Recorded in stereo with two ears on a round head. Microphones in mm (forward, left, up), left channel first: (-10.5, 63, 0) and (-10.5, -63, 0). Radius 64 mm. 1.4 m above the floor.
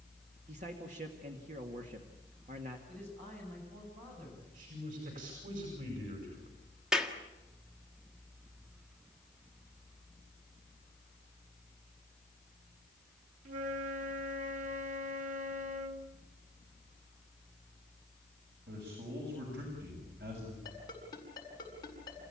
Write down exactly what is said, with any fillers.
Discipleship and hero worship are not. It is I and my forefather. She was exquisitely dear to me. Her souls were drinking as the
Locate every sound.
0.5 s a man speaking: 50° right (ahead or behind), 2 m
2.9 s a man speaking: 45° right (ahead or behind), 9 m
4.5 s a man speaking: 70° right (ahead or behind), 5.5 m
6.9 s a clap: 5° right (ahead or behind), 1.7 m
13.4 s a flute: 60° right (ahead or behind), 1.6 m
18.7 s a man speaking: 85° right, 6.5 m
20.6 s a ringtone: 30° left (ahead or behind), 8 m